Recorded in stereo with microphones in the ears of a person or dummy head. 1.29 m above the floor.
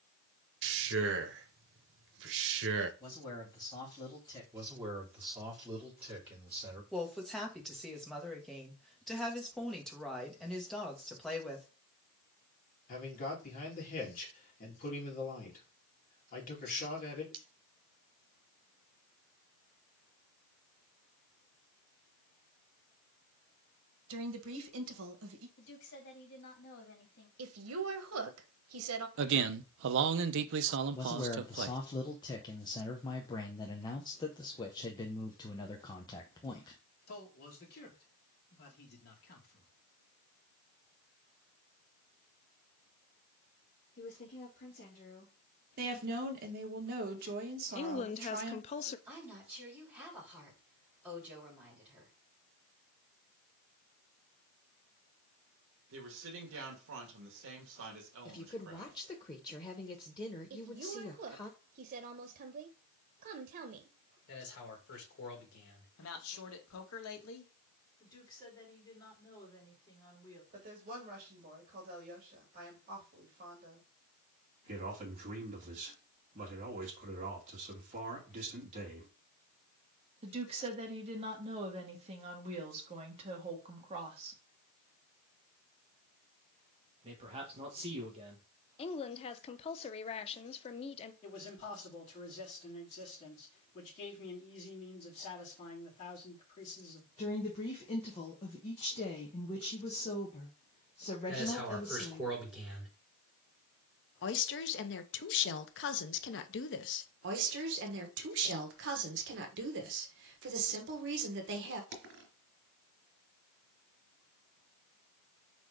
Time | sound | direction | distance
0.6 | a man speaking | 65° right (ahead or behind) | 1.1 m
3.0 | a man speaking | 20° left (ahead or behind) | 3 m
4.5 | a man speaking | 10° right (ahead or behind) | 3 m
6.9 | a woman speaking | centre (ahead or behind) | 1.7 m
12.9 | a man speaking | 45° left (ahead or behind) | 2.5 m
17.3 | cutlery clinking | 30° right (ahead or behind) | 0.8 m
24.1 | a woman speaking | 70° right (ahead or behind) | 1.6 m
25.6 | a woman speaking | 55° left (ahead or behind) | 2.5 m
27.4 | a woman speaking | 80° right | 1.3 m
29.2 | a man speaking | 65° right (ahead or behind) | 0.6 m
30.9 | a man speaking | 20° left (ahead or behind) | 0.7 m
37.1 | a man speaking | 50° left (ahead or behind) | 2 m
44.0 | a woman speaking | 45° left (ahead or behind) | 2.5 m
45.8 | a woman speaking | 50° right (ahead or behind) | 1.7 m
47.8 | a woman speaking | 35° left (ahead or behind) | 0.5 m
49.1 | a woman speaking | 10° right (ahead or behind) | 3 m
55.9 | a woman speaking | 70° right (ahead or behind) | 1.6 m
58.2 | a woman speaking | 25° left (ahead or behind) | 0.9 m
60.5 | a woman speaking | 45° right (ahead or behind) | 0.7 m
64.3 | a man speaking | 55° left (ahead or behind) | 2.5 m
66.0 | a man speaking | 80° left | 1.3 m
68.0 | a woman speaking | 15° left (ahead or behind) | 3 m
70.5 | a woman speaking | 45° right (ahead or behind) | 2 m
74.7 | a man speaking | 35° right (ahead or behind) | 2 m
80.2 | a woman speaking | 30° right (ahead or behind) | 1.7 m
87.0 | a man speaking | 30° right (ahead or behind) | 1.7 m
88.8 | a woman speaking | 35° left (ahead or behind) | 0.6 m
91.2 | a man speaking | 40° left (ahead or behind) | 3 m
97.2 | a woman speaking | 30° left (ahead or behind) | 1.2 m
101.3 | a man speaking | 5° right (ahead or behind) | 4 m
104.2 | a woman speaking | 60° left (ahead or behind) | 0.9 m
107.2 | a woman speaking | 65° right (ahead or behind) | 1.5 m
111.9 | a dropped coin | 60° right (ahead or behind) | 2 m